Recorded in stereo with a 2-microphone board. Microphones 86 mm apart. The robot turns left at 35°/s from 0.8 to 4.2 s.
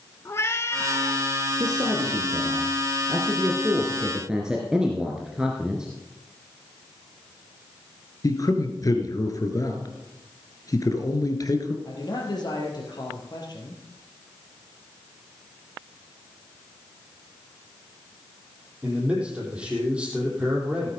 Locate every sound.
0.2 s a cat meowing: 30° left (ahead or behind), 1.0 m; by 1.2 s 35° left (ahead or behind), 1.0 m
1.6 s a man speaking: 75° right, 1.7 m; by 5.9 s 170° right, 1.7 m
8.2 s a man speaking: 45° left (ahead or behind), 2.0 m
11.8 s a man speaking: 55° left (ahead or behind), 3.5 m
18.8 s a man speaking: 10° right (ahead or behind), 4 m